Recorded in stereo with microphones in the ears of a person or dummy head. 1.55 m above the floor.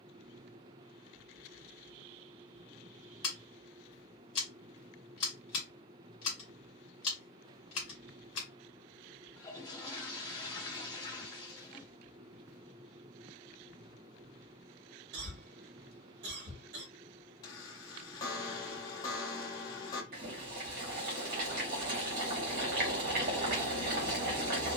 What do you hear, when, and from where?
3.2 s scissors: 30° left (ahead or behind), 0.8 m
9.4 s a toilet flushing: 20° left (ahead or behind), 0.7 m
15.1 s a cough: 55° right (ahead or behind), 1.4 m
17.4 s a chime: 20° left (ahead or behind), 0.8 m
20.1 s boiling: 50° right (ahead or behind), 1.0 m